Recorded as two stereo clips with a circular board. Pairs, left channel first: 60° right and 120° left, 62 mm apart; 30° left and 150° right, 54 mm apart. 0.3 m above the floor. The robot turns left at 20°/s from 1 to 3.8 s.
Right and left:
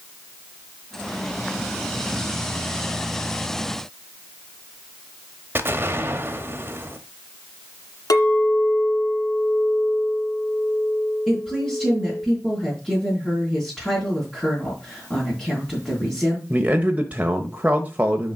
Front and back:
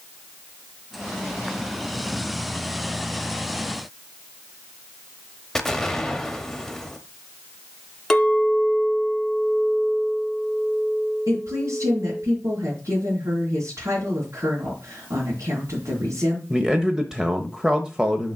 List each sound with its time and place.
5.5 s an explosion: 110° left, 1.0 m
8.1 s a clink: 50° right, 1.9 m
11.3 s a woman speaking: 150° right, 4 m
16.5 s a man speaking: 150° left, 1.0 m